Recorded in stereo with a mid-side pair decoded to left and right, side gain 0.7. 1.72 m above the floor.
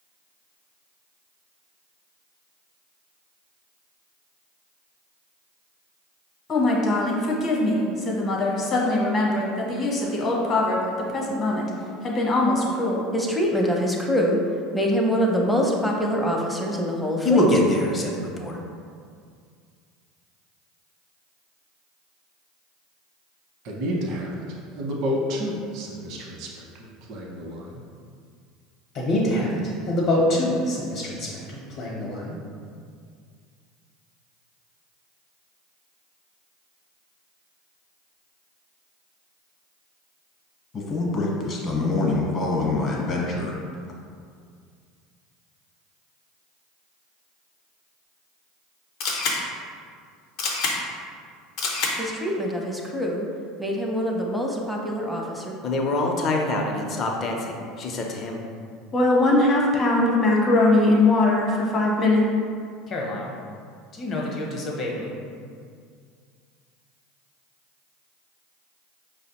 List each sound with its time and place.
6.5 s a woman speaking: 40° left, 0.8 m
13.1 s a woman speaking: 5° left, 0.5 m
17.2 s a man speaking: 20° left, 0.6 m
23.6 s a man speaking: 60° right, 0.6 m
28.9 s a man speaking: 55° left, 0.8 m
40.7 s a man speaking: 40° left, 0.9 m
49.0 s a camera shutter: 65° left, 0.6 m
52.0 s a woman speaking: straight ahead, 0.5 m
55.6 s a man speaking: 40° left, 0.5 m
58.9 s a woman speaking: 40° left, 0.8 m
62.9 s a man speaking: 40° left, 0.8 m